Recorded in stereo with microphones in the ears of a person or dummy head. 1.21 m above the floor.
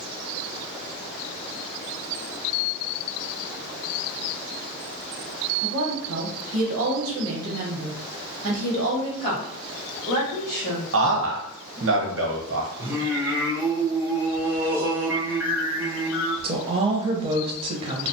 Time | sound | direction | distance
5.6 | a woman speaking | 85° right | 1.0 m
9.2 | a woman speaking | 40° left (ahead or behind) | 1.8 m
10.9 | a man speaking | 70° right (ahead or behind) | 1.0 m
12.8 | singing | 10° right (ahead or behind) | 0.6 m
16.4 | a woman speaking | 30° right (ahead or behind) | 0.5 m